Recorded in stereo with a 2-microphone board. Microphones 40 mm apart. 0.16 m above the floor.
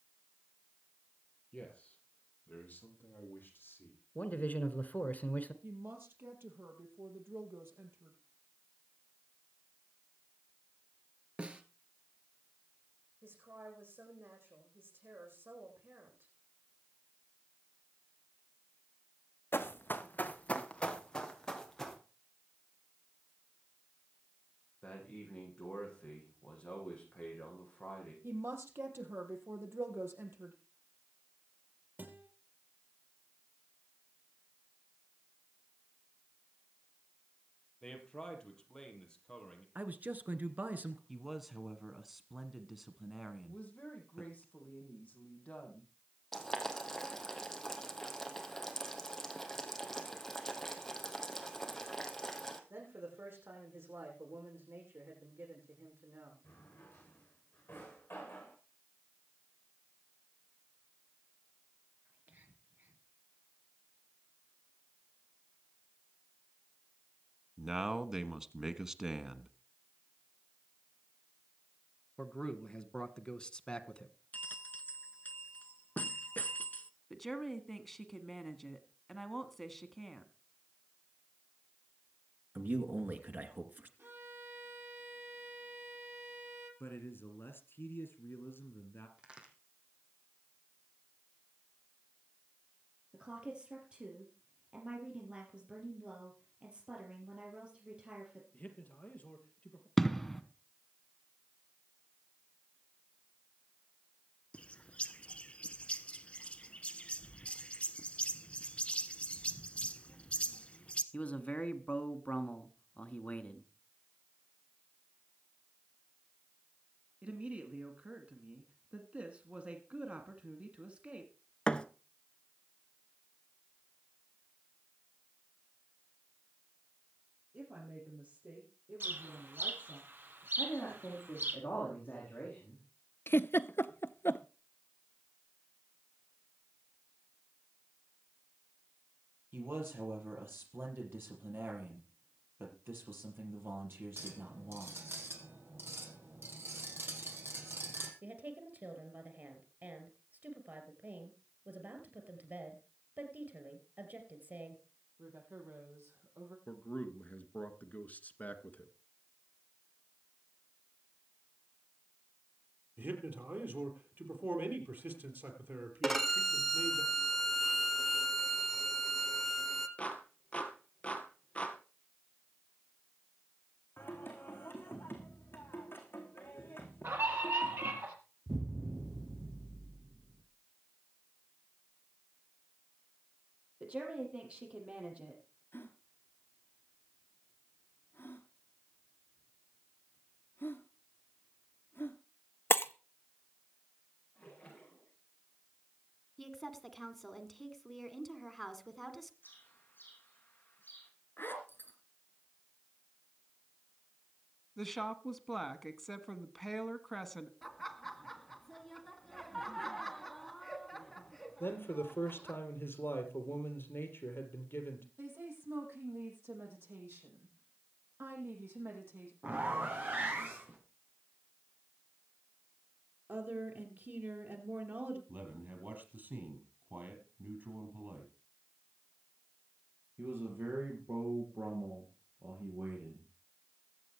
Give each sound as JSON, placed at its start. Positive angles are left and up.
{"t": 1.5, "sound": "a man speaking", "side_deg": 25, "distance_m": 4.0}
{"t": 4.2, "sound": "a man speaking", "side_deg": 40, "distance_m": 1.5}
{"t": 5.6, "sound": "a woman speaking", "side_deg": -70, "distance_m": 3.5}
{"t": 11.4, "sound": "a snare drum", "side_deg": -25, "distance_m": 1.7}
{"t": 13.2, "sound": "a woman speaking", "side_deg": -70, "distance_m": 8.0}
{"t": 19.5, "sound": "running footsteps", "side_deg": 70, "distance_m": 2.0}
{"t": 24.8, "sound": "a man speaking", "side_deg": 30, "distance_m": 6.5}
{"t": 28.2, "sound": "a woman speaking", "side_deg": -70, "distance_m": 4.0}
{"t": 32.0, "sound": "a guitar", "side_deg": -55, "distance_m": 3.5}
{"t": 37.8, "sound": "a man speaking", "side_deg": 20, "distance_m": 4.0}
{"t": 39.8, "sound": "a man speaking", "side_deg": -45, "distance_m": 1.7}
{"t": 41.1, "sound": "a man speaking", "side_deg": -5, "distance_m": 1.2}
{"t": 43.5, "sound": "a woman speaking", "side_deg": 35, "distance_m": 4.5}
{"t": 46.3, "sound": "boiling", "side_deg": 10, "distance_m": 2.0}
{"t": 52.7, "sound": "a man speaking", "side_deg": -75, "distance_m": 8.0}
{"t": 56.4, "sound": "a drawer", "side_deg": 65, "distance_m": 8.5}
{"t": 62.0, "sound": "whispering", "side_deg": -55, "distance_m": 2.5}
{"t": 67.6, "sound": "a man speaking", "side_deg": -15, "distance_m": 1.1}
{"t": 72.2, "sound": "a man speaking", "side_deg": 20, "distance_m": 1.3}
{"t": 74.3, "sound": "a bell", "side_deg": 40, "distance_m": 0.7}
{"t": 77.1, "sound": "a woman speaking", "side_deg": 5, "distance_m": 1.4}
{"t": 82.5, "sound": "a man speaking", "side_deg": -50, "distance_m": 2.0}
{"t": 84.0, "sound": "a violin", "side_deg": -55, "distance_m": 3.5}
{"t": 86.8, "sound": "a man speaking", "side_deg": 65, "distance_m": 2.5}
{"t": 89.2, "sound": "a crack", "side_deg": -25, "distance_m": 3.5}
{"t": 93.1, "sound": "a woman speaking", "side_deg": -25, "distance_m": 3.5}
{"t": 98.5, "sound": "a man speaking", "side_deg": 40, "distance_m": 3.5}
{"t": 100.0, "sound": "an explosion", "side_deg": 5, "distance_m": 1.0}
{"t": 104.5, "sound": "a bird", "side_deg": 30, "distance_m": 1.1}
{"t": 111.1, "sound": "a man speaking", "side_deg": 35, "distance_m": 1.4}
{"t": 117.2, "sound": "a man speaking", "side_deg": -35, "distance_m": 1.8}
{"t": 121.7, "sound": "a thud", "side_deg": 25, "distance_m": 0.9}
{"t": 127.5, "sound": "a woman speaking", "side_deg": -45, "distance_m": 5.0}
{"t": 129.0, "sound": "a bird", "side_deg": -55, "distance_m": 2.0}
{"t": 130.6, "sound": "a man speaking", "side_deg": 50, "distance_m": 6.5}
{"t": 133.3, "sound": "a giggle", "side_deg": 70, "distance_m": 0.5}
{"t": 139.5, "sound": "a man speaking", "side_deg": -65, "distance_m": 4.5}
{"t": 144.2, "sound": "a clink", "side_deg": -65, "distance_m": 3.5}
{"t": 148.2, "sound": "a woman speaking", "side_deg": -50, "distance_m": 3.5}
{"t": 155.2, "sound": "a woman speaking", "side_deg": -75, "distance_m": 5.0}
{"t": 156.7, "sound": "a man speaking", "side_deg": 40, "distance_m": 1.7}
{"t": 163.0, "sound": "a man speaking", "side_deg": -60, "distance_m": 4.0}
{"t": 166.0, "sound": "a violin", "side_deg": 5, "distance_m": 1.8}
{"t": 170.0, "sound": "a clap", "side_deg": 30, "distance_m": 2.5}
{"t": 174.0, "sound": "singing", "side_deg": 65, "distance_m": 3.5}
{"t": 177.0, "sound": "a scream", "side_deg": -70, "distance_m": 4.0}
{"t": 178.5, "sound": "an explosion", "side_deg": -40, "distance_m": 1.9}
{"t": 183.8, "sound": "a woman speaking", "side_deg": -30, "distance_m": 5.0}
{"t": 185.7, "sound": "a gasp", "side_deg": 70, "distance_m": 1.3}
{"t": 192.7, "sound": "breaking glass", "side_deg": 75, "distance_m": 0.8}
{"t": 194.3, "sound": "a splash", "side_deg": 30, "distance_m": 9.0}
{"t": 196.4, "sound": "a woman speaking", "side_deg": 5, "distance_m": 1.7}
{"t": 199.4, "sound": "a bird", "side_deg": 50, "distance_m": 3.0}
{"t": 201.4, "sound": "a zipper", "side_deg": 60, "distance_m": 3.0}
{"t": 204.8, "sound": "a woman speaking", "side_deg": 5, "distance_m": 1.2}
{"t": 207.6, "sound": "laughter", "side_deg": 5, "distance_m": 1.1}
{"t": 211.6, "sound": "a man speaking", "side_deg": 65, "distance_m": 3.5}
{"t": 215.2, "sound": "a woman speaking", "side_deg": -80, "distance_m": 6.0}
{"t": 219.4, "sound": "a zipper", "side_deg": -50, "distance_m": 4.5}
{"t": 223.3, "sound": "a woman speaking", "side_deg": -60, "distance_m": 4.0}
{"t": 225.3, "sound": "a man speaking", "side_deg": -55, "distance_m": 4.5}
{"t": 230.2, "sound": "a man speaking", "side_deg": -65, "distance_m": 3.5}